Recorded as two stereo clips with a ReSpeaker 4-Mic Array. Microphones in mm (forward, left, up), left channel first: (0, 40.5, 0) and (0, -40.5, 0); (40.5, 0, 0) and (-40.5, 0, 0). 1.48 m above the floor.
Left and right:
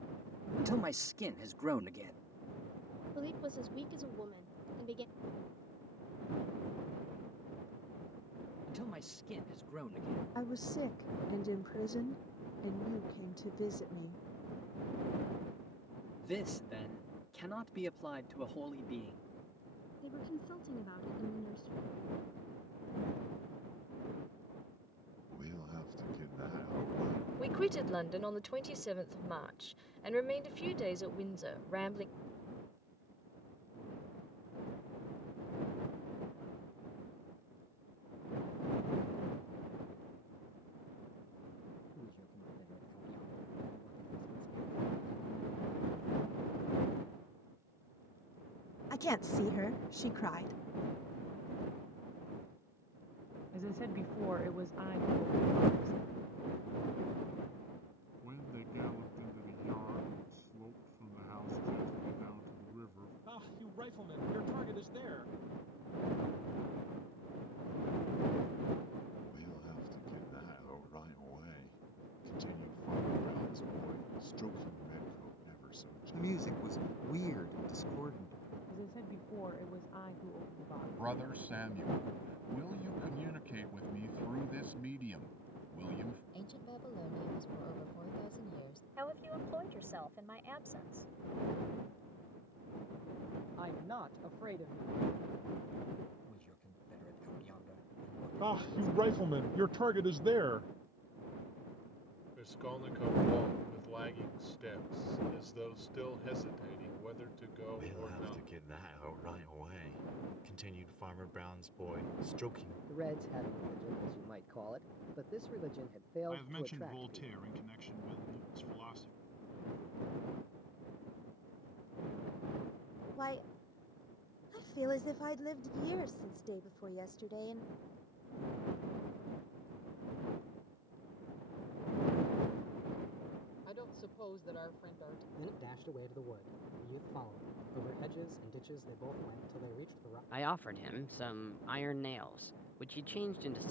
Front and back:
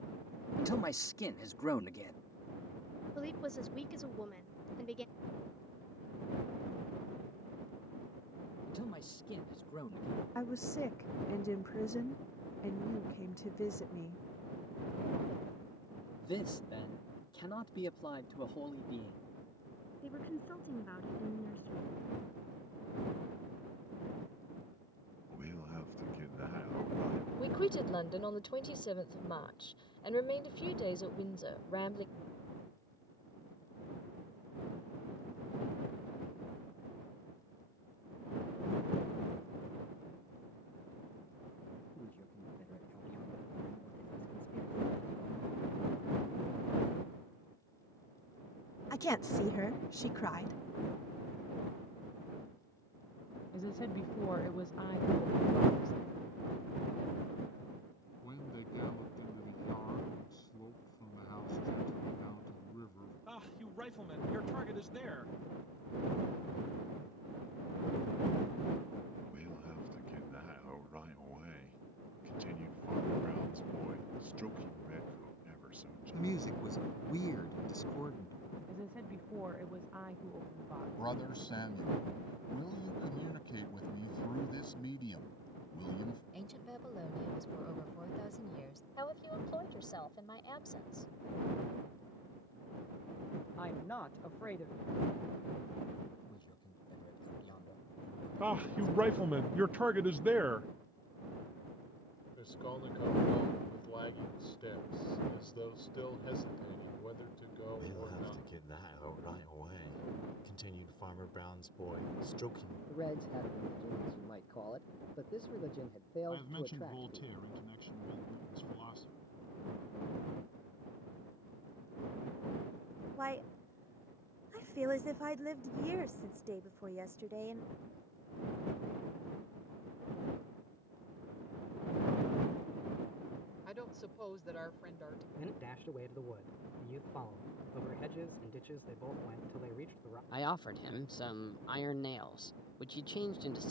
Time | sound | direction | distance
0.6 | a man speaking | 45° right | ?
3.1 | a woman speaking | 85° right | ?
8.7 | a man speaking | 5° right | ?
10.3 | a woman speaking | 50° left | ?
16.2 | a man speaking | straight ahead | ?
20.0 | a woman speaking | 65° left | ?
25.3 | a man speaking | 120° right | ?
27.4 | a woman speaking | 5° right | ?
42.0 | a man speaking | 65° left | ?
48.9 | a woman speaking | 45° left | ?
53.5 | a woman speaking | 35° right | ?
58.2 | a man speaking | 35° right | ?
63.3 | a man speaking | 95° right | ?
69.2 | a man speaking | 110° left | ?
76.1 | a woman speaking | 40° left | ?
78.7 | a woman speaking | 115° left | ?
81.0 | a man speaking | 20° right | ?
86.3 | a woman speaking | 90° left | ?
89.0 | a woman speaking | 30° right | ?
93.6 | a woman speaking | 60° right | ?
96.2 | a man speaking | 10° left | ?
98.4 | a man speaking | 110° right | ?
102.4 | a man speaking | straight ahead | ?
107.7 | a man speaking | 15° right | ?
112.9 | a man speaking | 15° right | ?
116.3 | a man speaking | 5° left | ?
123.2 | a woman speaking | 120° left | ?
133.7 | a woman speaking | 90° left | ?
135.4 | a man speaking | 70° left | ?
140.3 | a man speaking | 20° left | ?